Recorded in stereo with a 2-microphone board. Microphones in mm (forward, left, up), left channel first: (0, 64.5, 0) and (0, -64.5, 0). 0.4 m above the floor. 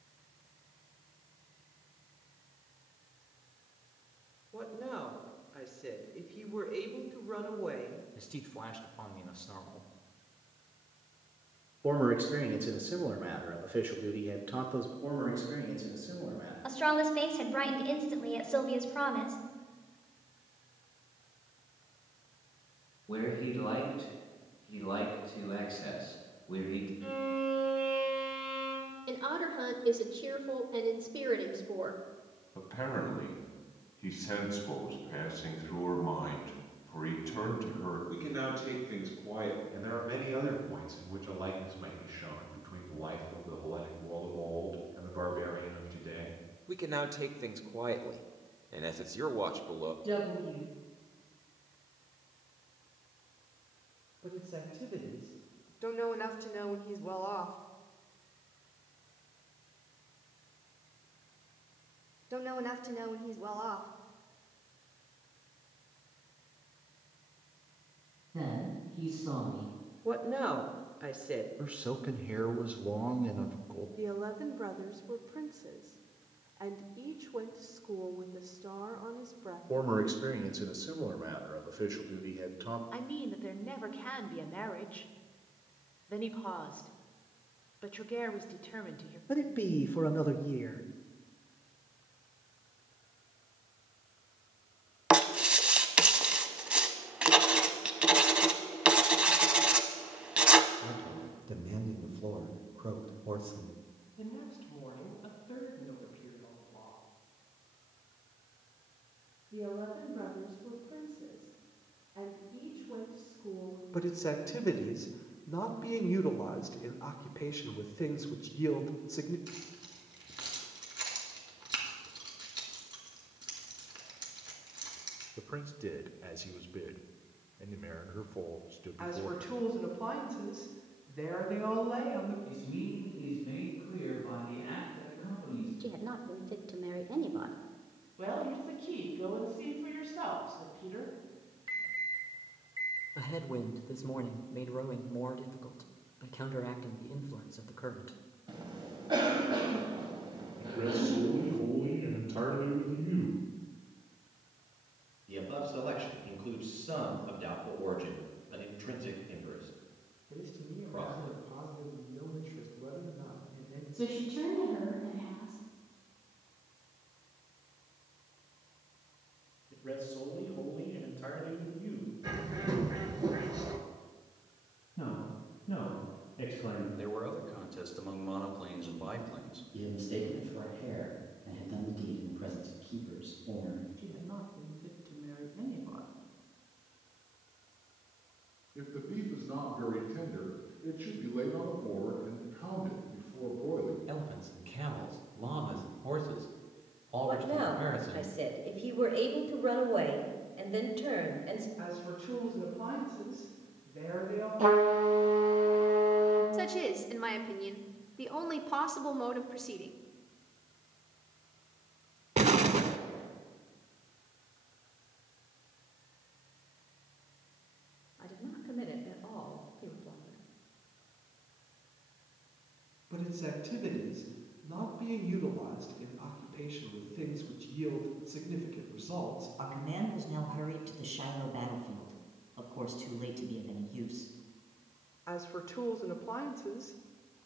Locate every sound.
4.5 s a woman speaking: 5° right (ahead or behind), 1.3 m
8.2 s a man speaking: 10° left (ahead or behind), 0.9 m
11.8 s a man speaking: 15° right (ahead or behind), 1.0 m
15.0 s a man speaking: 25° right (ahead or behind), 5.5 m
16.6 s a woman speaking: 5° left (ahead or behind), 1.6 m
23.1 s a man speaking: 40° left (ahead or behind), 4 m
27.0 s a violin: 5° right (ahead or behind), 3.5 m
29.1 s a woman speaking: 40° right (ahead or behind), 1.3 m
32.5 s a man speaking: 30° left (ahead or behind), 3 m
38.1 s a man speaking: 25° right (ahead or behind), 5 m
39.7 s a man speaking: 35° right (ahead or behind), 4 m
46.7 s a man speaking: 25° right (ahead or behind), 0.9 m
50.0 s a woman speaking: 45° right (ahead or behind), 5.5 m
54.2 s a man speaking: 45° right (ahead or behind), 1.5 m
55.8 s a woman speaking: 15° left (ahead or behind), 0.9 m
62.3 s a woman speaking: 20° right (ahead or behind), 0.8 m
68.3 s a man speaking: 35° right (ahead or behind), 4 m
70.0 s a woman speaking: 10° right (ahead or behind), 1.0 m
71.6 s a man speaking: 10° right (ahead or behind), 0.9 m
74.0 s a woman speaking: 30° right (ahead or behind), 0.8 m
79.7 s a man speaking: 30° right (ahead or behind), 1.2 m
82.9 s a woman speaking: 10° left (ahead or behind), 0.9 m
89.3 s a man speaking: 15° left (ahead or behind), 0.9 m
95.1 s writing: 10° right (ahead or behind), 0.7 m
100.8 s a man speaking: 45° right (ahead or behind), 1.6 m
104.2 s a woman speaking: 50° left (ahead or behind), 3.5 m
109.5 s a woman speaking: 40° right (ahead or behind), 6.5 m
113.9 s a man speaking: 25° left (ahead or behind), 1.2 m
119.5 s keys jangling: 35° right (ahead or behind), 2.5 m
125.4 s a man speaking: 20° right (ahead or behind), 0.8 m
129.0 s a woman speaking: 10° right (ahead or behind), 2.5 m
132.4 s a man speaking: 65° left (ahead or behind), 4.5 m
135.8 s a woman speaking: 30° right (ahead or behind), 1.1 m
138.2 s a woman speaking: 70° right (ahead or behind), 4 m
141.7 s an alarm: 40° right (ahead or behind), 3.5 m
143.2 s a man speaking: 25° left (ahead or behind), 1.0 m
148.5 s a cough: 35° right (ahead or behind), 2.5 m
150.6 s a man speaking: 55° right (ahead or behind), 6 m
155.3 s a man speaking: 75° right (ahead or behind), 4 m
160.3 s a man speaking: 60° right (ahead or behind), 3.5 m
163.9 s a woman speaking: 5° right (ahead or behind), 4 m
169.7 s a man speaking: 15° left (ahead or behind), 6 m
172.2 s a bird: 35° right (ahead or behind), 1.4 m
175.0 s a man speaking: 55° left (ahead or behind), 2.5 m
177.0 s a man speaking: 5° right (ahead or behind), 2.0 m
179.7 s a man speaking: 65° right (ahead or behind), 5 m
184.0 s a woman speaking: 30° right (ahead or behind), 4 m
188.8 s a man speaking: 15° right (ahead or behind), 6 m
194.1 s a man speaking: 60° right (ahead or behind), 2 m
197.2 s a woman speaking: 55° right (ahead or behind), 2 m
201.8 s a woman speaking: 75° right (ahead or behind), 4 m
204.6 s a trumpet: 80° right, 3.5 m
206.5 s a woman speaking: 5° left (ahead or behind), 0.9 m
212.4 s an explosion: 65° right (ahead or behind), 0.5 m
218.2 s a woman speaking: 30° left (ahead or behind), 1.2 m
223.1 s a man speaking: 60° right (ahead or behind), 4 m
229.6 s a man speaking: 65° right (ahead or behind), 3 m
235.3 s a woman speaking: 20° left (ahead or behind), 0.8 m